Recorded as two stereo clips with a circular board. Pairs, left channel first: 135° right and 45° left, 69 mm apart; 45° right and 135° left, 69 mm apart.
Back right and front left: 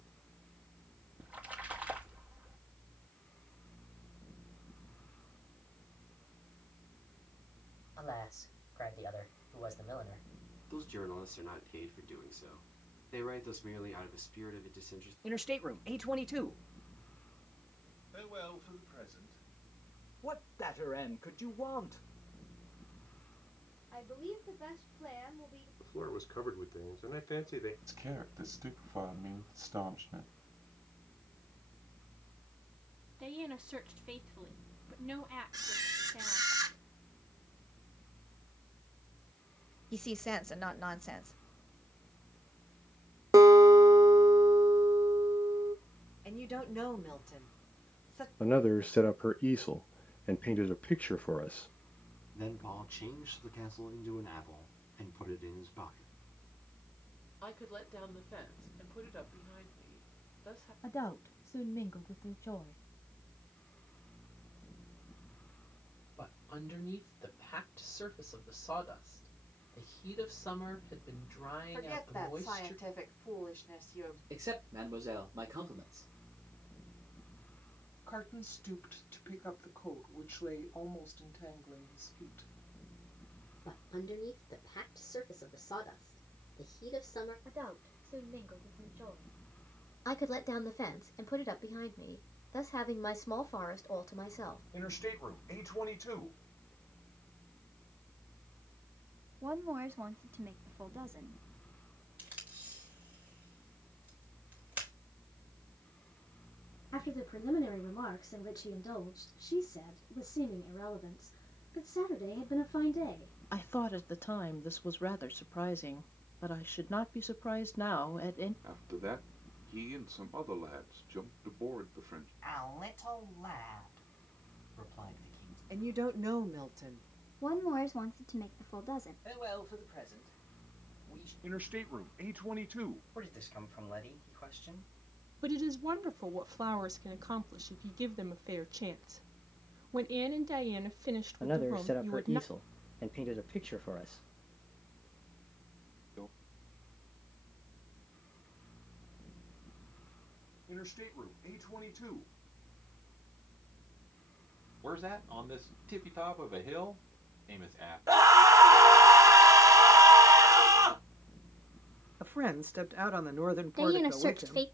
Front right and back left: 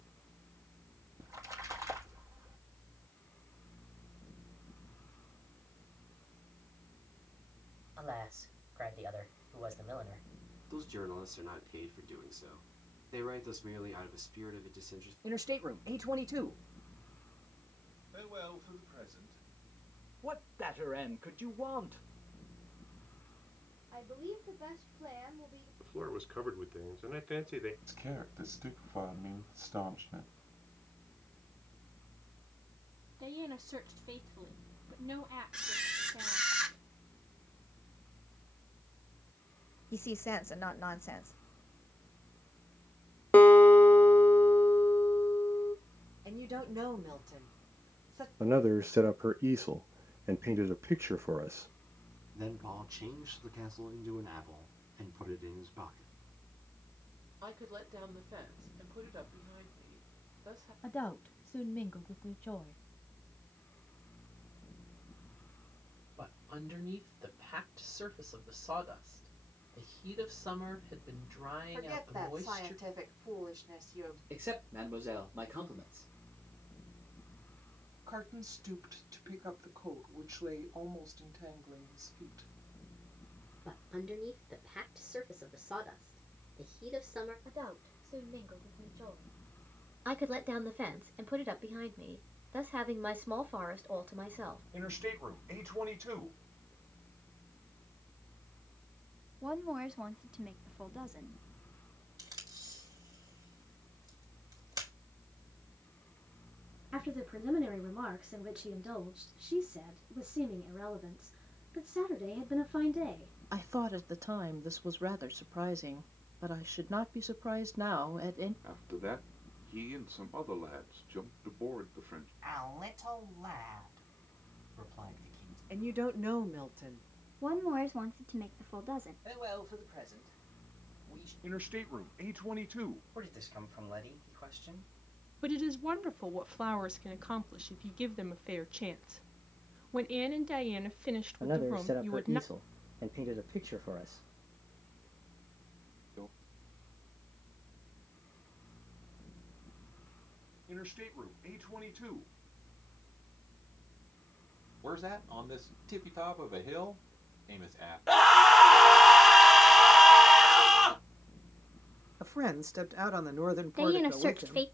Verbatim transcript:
"Alas," cried the other, who was the milliner. "Those journalists are not paid for doing so. They write thus merely out of a spirit of disinterest." "In her stateroom, A twenty-two. "Farewell for the present." "What better end could you want?" "I believe the best plan will be..." The floor was covered with Danes, and I fancy they... Its character stupefied me with astonishment. Diana searched faithfully, but no axe was to be found. "You see sense and not nonsense." "And you don't know Milton. Such..." Another set up her easel and painted a picture for us. Then Paul changed the castle into an apple and put it in his pocket. "I could let down the fence and put it up behind me. Thus ha..." A doubt soon mingled with their joy. But underneath the packed surface of the sawdust, the heat of summer had been drying Forget out the that moisture... scientific foolishness you have... "Accept, mademoiselle, my compliments." Carton stooped to pick up the coat, which lay almost entangling his feet. But underneath the packed surface of the sawdust, the heat of summer... A doubt soon mingled with their joy. "I could let down the fence and put it up behind me, thus having my small forest all to myself." "In her stateroom, A twenty-two. One more is wanted to make the full dozen. After the preliminary remarks in which he indulged, she said, with seeming irrelevance, that Saturday had been a fine day. I thought at the time this was rather surprising, but I should not be surprised now at any... After that, he and some other lads jumped aboard the French... "A little lad," replied the king. "And you don't know Milton." One more is wanted to make the full dozen. "Farewell for the present. We sh..." "In her stateroom, A twenty-two. "Where did this come from, Letty?" he questioned. But it is wonderful what flowers can accomplish if you give them a fair chance. When Anne and Diana finished with Another the room, set up you her would easel not... and painted a picture for us. So, "In her stateroom, A twenty-two. "Where's that? On this tippy top of a hill?" Amos asked. A friend stepped out on the northern portico with him.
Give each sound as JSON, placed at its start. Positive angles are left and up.
{"t": 1.2, "sound": "a splash", "azimuth_deg": 110, "distance_m": 1.5}
{"t": 8.0, "sound": "a man speaking", "azimuth_deg": -175, "distance_m": 4.5}
{"t": 10.7, "sound": "a man speaking", "azimuth_deg": 155, "distance_m": 5.5}
{"t": 15.2, "sound": "a man speaking", "azimuth_deg": 130, "distance_m": 1.1}
{"t": 18.1, "sound": "a man speaking", "azimuth_deg": 150, "distance_m": 4.0}
{"t": 20.2, "sound": "a man speaking", "azimuth_deg": -170, "distance_m": 1.3}
{"t": 23.9, "sound": "a woman speaking", "azimuth_deg": 145, "distance_m": 2.5}
{"t": 25.8, "sound": "a man speaking", "azimuth_deg": -155, "distance_m": 2.5}
{"t": 27.8, "sound": "a man speaking", "azimuth_deg": 85, "distance_m": 3.5}
{"t": 33.2, "sound": "a woman speaking", "azimuth_deg": 120, "distance_m": 2.0}
{"t": 35.5, "sound": "a camera shutter", "azimuth_deg": 60, "distance_m": 1.1}
{"t": 39.9, "sound": "a woman speaking", "azimuth_deg": -55, "distance_m": 0.7}
{"t": 43.3, "sound": "a guitar", "azimuth_deg": 20, "distance_m": 0.8}
{"t": 46.2, "sound": "a woman speaking", "azimuth_deg": 145, "distance_m": 3.0}
{"t": 48.4, "sound": "a man speaking", "azimuth_deg": 165, "distance_m": 0.5}
{"t": 52.3, "sound": "a man speaking", "azimuth_deg": 160, "distance_m": 6.0}
{"t": 57.4, "sound": "a woman speaking", "azimuth_deg": 150, "distance_m": 4.0}
{"t": 60.8, "sound": "a woman speaking", "azimuth_deg": -115, "distance_m": 0.8}
{"t": 66.2, "sound": "a woman speaking", "azimuth_deg": 165, "distance_m": 4.0}
{"t": 71.7, "sound": "a woman speaking", "azimuth_deg": 160, "distance_m": 5.5}
{"t": 74.3, "sound": "a man speaking", "azimuth_deg": 80, "distance_m": 2.0}
{"t": 78.1, "sound": "a woman speaking", "azimuth_deg": 165, "distance_m": 5.0}
{"t": 83.7, "sound": "a woman speaking", "azimuth_deg": -150, "distance_m": 2.5}
{"t": 87.5, "sound": "a woman speaking", "azimuth_deg": 105, "distance_m": 4.0}
{"t": 90.0, "sound": "a woman speaking", "azimuth_deg": -165, "distance_m": 1.7}
{"t": 94.7, "sound": "a man speaking", "azimuth_deg": 180, "distance_m": 4.0}
{"t": 99.4, "sound": "a woman speaking", "azimuth_deg": 65, "distance_m": 0.9}
{"t": 102.2, "sound": "tape being pulled", "azimuth_deg": 110, "distance_m": 4.0}
{"t": 106.9, "sound": "a woman speaking", "azimuth_deg": -150, "distance_m": 2.0}
{"t": 113.5, "sound": "a woman speaking", "azimuth_deg": 175, "distance_m": 0.9}
{"t": 118.6, "sound": "a man speaking", "azimuth_deg": 80, "distance_m": 2.0}
{"t": 122.4, "sound": "a man speaking", "azimuth_deg": 170, "distance_m": 5.5}
{"t": 125.7, "sound": "a woman speaking", "azimuth_deg": 75, "distance_m": 1.2}
{"t": 127.4, "sound": "a woman speaking", "azimuth_deg": -170, "distance_m": 1.0}
{"t": 129.2, "sound": "a man speaking", "azimuth_deg": 155, "distance_m": 5.5}
{"t": 131.4, "sound": "a man speaking", "azimuth_deg": 90, "distance_m": 1.0}
{"t": 133.2, "sound": "a man speaking", "azimuth_deg": 155, "distance_m": 5.0}
{"t": 135.4, "sound": "a woman speaking", "azimuth_deg": 60, "distance_m": 0.9}
{"t": 141.4, "sound": "a man speaking", "azimuth_deg": 145, "distance_m": 0.6}
{"t": 146.2, "sound": "a microwave", "azimuth_deg": 135, "distance_m": 1.1}
{"t": 150.7, "sound": "a man speaking", "azimuth_deg": -155, "distance_m": 2.0}
{"t": 154.8, "sound": "a man speaking", "azimuth_deg": 110, "distance_m": 3.0}
{"t": 158.1, "sound": "a scream", "azimuth_deg": 45, "distance_m": 1.1}
{"t": 162.2, "sound": "a man speaking", "azimuth_deg": 100, "distance_m": 0.9}
{"t": 163.8, "sound": "a woman speaking", "azimuth_deg": 70, "distance_m": 1.1}